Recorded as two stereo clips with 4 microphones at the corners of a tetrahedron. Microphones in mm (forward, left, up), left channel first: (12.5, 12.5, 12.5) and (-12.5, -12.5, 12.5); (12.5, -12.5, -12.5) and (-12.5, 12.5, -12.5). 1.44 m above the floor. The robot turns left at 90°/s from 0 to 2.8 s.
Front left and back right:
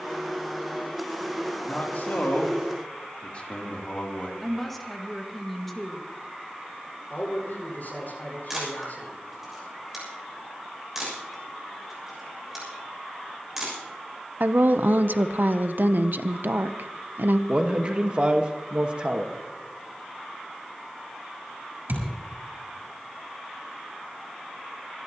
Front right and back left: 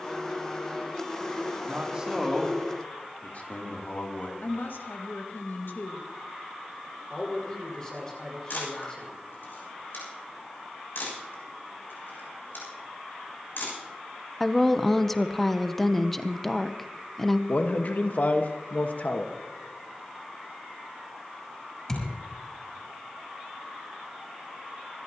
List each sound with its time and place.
1.7 s a man speaking: 95° left, 3 m; by 4.3 s 5° right, 3 m
4.4 s a woman speaking: 40° right, 1.8 m
7.1 s a man speaking: 25° left, 5.5 m
8.5 s a camera shutter: 55° right, 6.5 m
14.4 s a woman speaking: 130° right, 0.7 m
17.5 s a man speaking: 80° right, 1.4 m
21.9 s a thud: 115° right, 6 m